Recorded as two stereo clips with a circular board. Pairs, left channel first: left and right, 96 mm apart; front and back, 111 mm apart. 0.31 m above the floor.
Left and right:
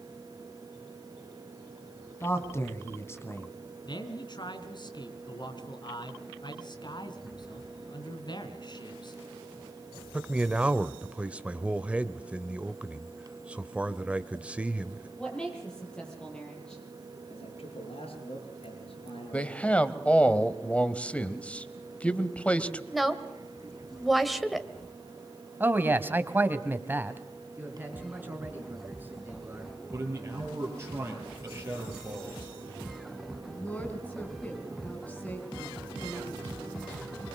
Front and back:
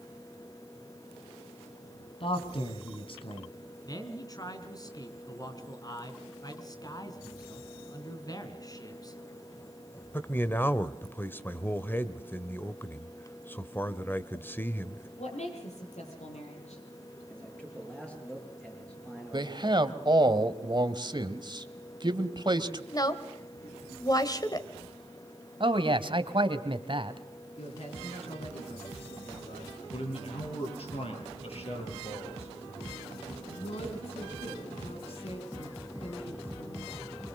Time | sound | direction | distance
2.2 | a man speaking | 30° left | 2.5 m
3.8 | a man speaking | 55° left | 3 m
10.1 | a man speaking | 35° right | 1.0 m
15.2 | a woman speaking | 10° left | 7.5 m
17.3 | a man speaking | 80° left | 7 m
19.3 | a man speaking | 160° left | 1.4 m
22.9 | a woman speaking | straight ahead | 1.5 m
25.6 | a man speaking | 155° right | 1.6 m
27.6 | a man speaking | 20° right | 5.5 m
29.9 | a man speaking | 30° right | 7.5 m
33.5 | a woman speaking | 15° left | 3.5 m